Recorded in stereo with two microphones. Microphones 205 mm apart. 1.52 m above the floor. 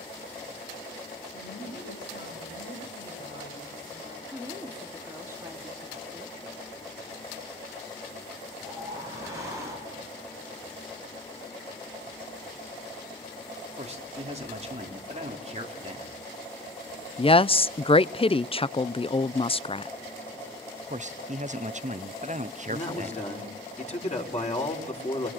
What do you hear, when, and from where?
1.3 s a woman speaking: 55° left (ahead or behind), 7.5 m
4.3 s a woman speaking: 15° right (ahead or behind), 3 m
8.6 s a whoosh: 15° right (ahead or behind), 8.5 m
13.8 s a man speaking: 35° right (ahead or behind), 3.5 m
17.2 s a woman speaking: 30° left (ahead or behind), 0.5 m
20.9 s a man speaking: 35° right (ahead or behind), 0.8 m
22.7 s a man speaking: 35° left (ahead or behind), 5 m